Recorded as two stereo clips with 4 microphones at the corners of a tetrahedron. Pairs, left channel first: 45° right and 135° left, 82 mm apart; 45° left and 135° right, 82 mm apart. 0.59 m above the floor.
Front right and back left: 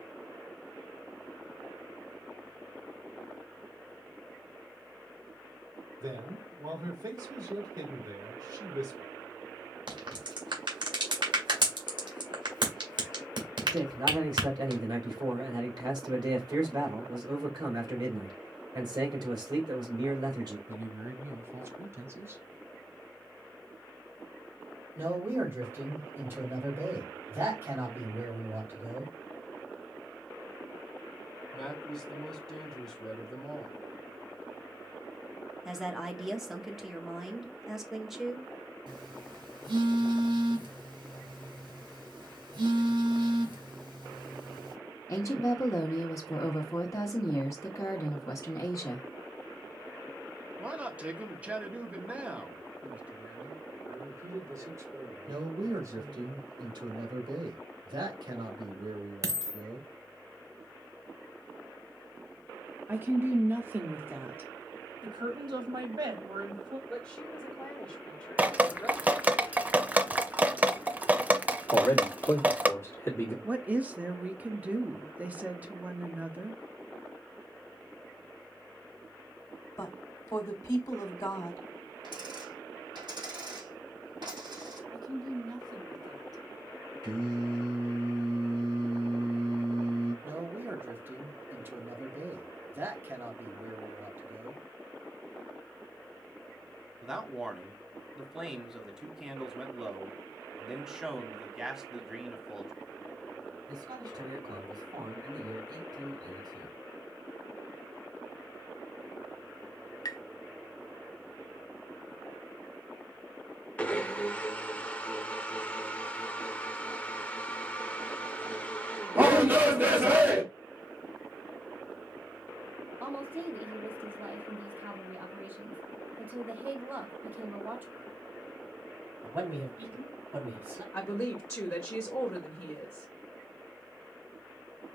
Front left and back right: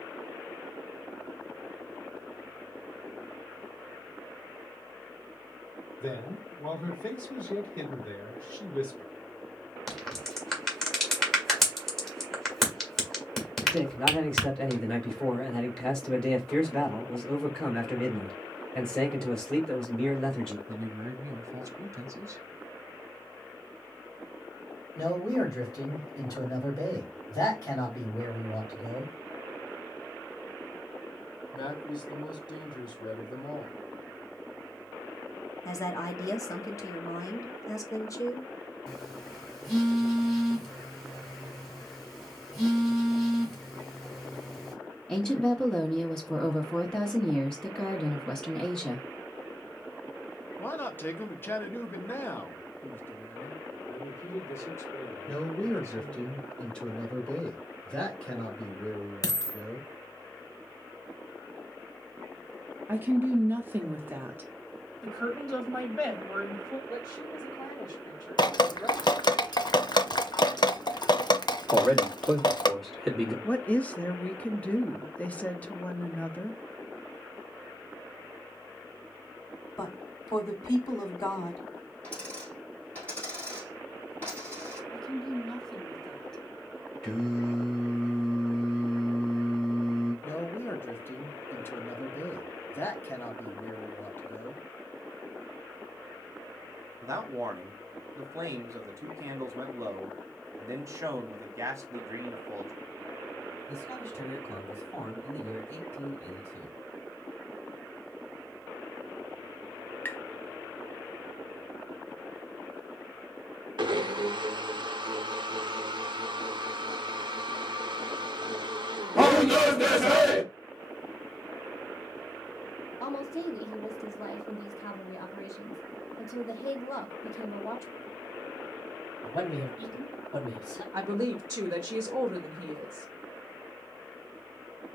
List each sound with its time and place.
6.0 s a man speaking: 115° left, 2.5 m
9.9 s a crack: 130° left, 1.8 m
13.7 s a man speaking: 125° left, 2.5 m
20.7 s a man speaking: 175° right, 1.0 m
25.0 s a man speaking: 85° left, 2 m
31.5 s a man speaking: 35° left, 1.4 m
35.6 s a woman speaking: 50° left, 1.1 m
38.9 s a phone buzzing: 135° left, 2 m
45.1 s a woman speaking: 30° right, 1.0 m
50.6 s a man speaking: 80° left, 0.8 m
53.9 s a man speaking: 95° left, 1.8 m
55.3 s a man speaking: 125° left, 1.9 m
59.2 s a dropped coin: 90° left, 0.9 m
62.9 s a woman speaking: straight behind, 0.7 m
65.0 s a woman speaking: 125° left, 3.5 m
66.9 s a woman speaking: 25° left, 1.6 m
68.4 s dripping: 65° left, 0.5 m
71.7 s a man speaking: 40° right, 1.4 m
73.4 s a woman speaking: 95° left, 0.7 m
79.8 s a woman speaking: straight ahead, 1.8 m
82.0 s a dropped coin: 115° left, 3 m
84.9 s a woman speaking: 125° left, 1.2 m
87.0 s singing: 130° left, 2.5 m
90.2 s a man speaking: 90° left, 0.9 m
97.0 s a man speaking: 145° right, 1.1 m
103.7 s a man speaking: 105° left, 3.5 m
110.0 s tapping: 20° right, 0.6 m
113.8 s a blender: 115° right, 0.6 m
119.2 s a shout: 135° left, 1.2 m
123.0 s a woman speaking: 80° left, 1.3 m
129.2 s a man speaking: 80° left, 2 m
130.9 s a woman speaking: 90° right, 1.0 m